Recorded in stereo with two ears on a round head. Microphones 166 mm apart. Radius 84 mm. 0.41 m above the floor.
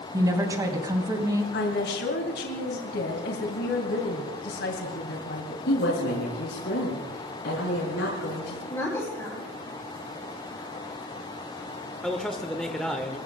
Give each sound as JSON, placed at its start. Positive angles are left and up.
{"t": 0.1, "sound": "a woman speaking", "side_deg": -20, "distance_m": 3.5}
{"t": 1.5, "sound": "a woman speaking", "side_deg": 60, "distance_m": 2.5}
{"t": 5.7, "sound": "a woman speaking", "side_deg": 70, "distance_m": 5.0}
{"t": 8.7, "sound": "a woman speaking", "side_deg": 10, "distance_m": 8.5}
{"t": 12.0, "sound": "a man speaking", "side_deg": 5, "distance_m": 1.0}